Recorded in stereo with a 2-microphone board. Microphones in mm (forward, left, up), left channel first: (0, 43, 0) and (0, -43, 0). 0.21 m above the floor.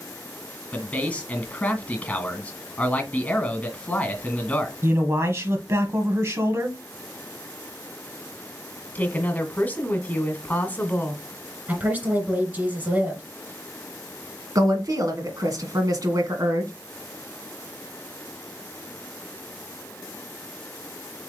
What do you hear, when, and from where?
0.7 s a man speaking: 15° left (ahead or behind), 1.8 m
4.8 s a man speaking: 35° right (ahead or behind), 1.1 m
8.9 s a woman speaking: 20° left (ahead or behind), 1.4 m
11.7 s a woman speaking: 15° right (ahead or behind), 2.0 m
14.6 s a woman speaking: 45° right (ahead or behind), 1.6 m